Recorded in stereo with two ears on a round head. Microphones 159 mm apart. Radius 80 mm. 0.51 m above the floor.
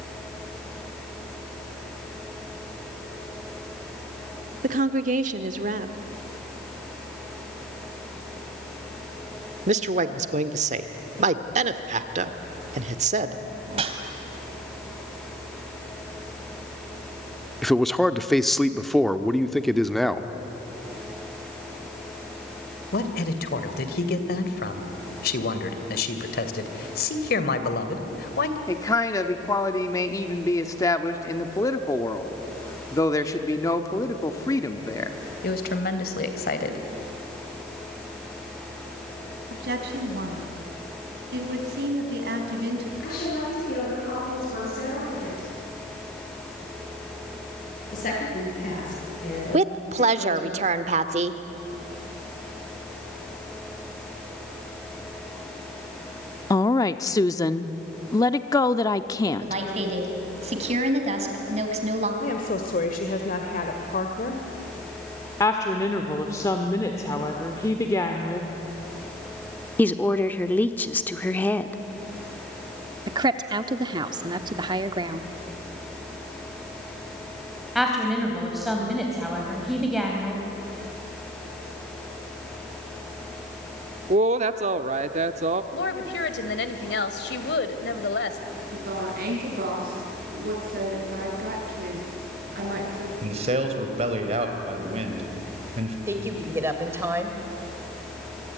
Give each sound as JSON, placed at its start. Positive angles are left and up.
{"t": 4.6, "sound": "a woman speaking", "side_deg": -50, "distance_m": 1.2}
{"t": 9.7, "sound": "a man speaking", "side_deg": -45, "distance_m": 1.3}
{"t": 13.7, "sound": "a whoosh", "side_deg": -35, "distance_m": 1.9}
{"t": 17.6, "sound": "a man speaking", "side_deg": 0, "distance_m": 0.9}
{"t": 22.9, "sound": "a man speaking", "side_deg": 60, "distance_m": 2.5}
{"t": 28.7, "sound": "a man speaking", "side_deg": 20, "distance_m": 1.3}
{"t": 35.4, "sound": "a woman speaking", "side_deg": 60, "distance_m": 2.5}
{"t": 39.5, "sound": "a woman speaking", "side_deg": -65, "distance_m": 4.0}
{"t": 43.0, "sound": "a woman speaking", "side_deg": 60, "distance_m": 10.0}
{"t": 47.9, "sound": "a woman speaking", "side_deg": 50, "distance_m": 8.5}
{"t": 49.5, "sound": "a woman speaking", "side_deg": -40, "distance_m": 1.1}
{"t": 56.5, "sound": "a woman speaking", "side_deg": 20, "distance_m": 0.7}
{"t": 59.4, "sound": "a woman speaking", "side_deg": -40, "distance_m": 3.5}
{"t": 62.2, "sound": "a woman speaking", "side_deg": 55, "distance_m": 1.8}
{"t": 65.4, "sound": "a woman speaking", "side_deg": 20, "distance_m": 1.6}
{"t": 69.8, "sound": "a woman speaking", "side_deg": 10, "distance_m": 1.0}
{"t": 73.1, "sound": "a woman speaking", "side_deg": -25, "distance_m": 1.1}
{"t": 77.8, "sound": "a woman speaking", "side_deg": 0, "distance_m": 3.5}
{"t": 84.1, "sound": "a woman speaking", "side_deg": -45, "distance_m": 1.0}
{"t": 85.7, "sound": "a woman speaking", "side_deg": 70, "distance_m": 2.0}
{"t": 88.7, "sound": "a woman speaking", "side_deg": -60, "distance_m": 7.0}
{"t": 93.2, "sound": "a man speaking", "side_deg": -40, "distance_m": 3.0}
{"t": 96.1, "sound": "a woman speaking", "side_deg": -15, "distance_m": 2.5}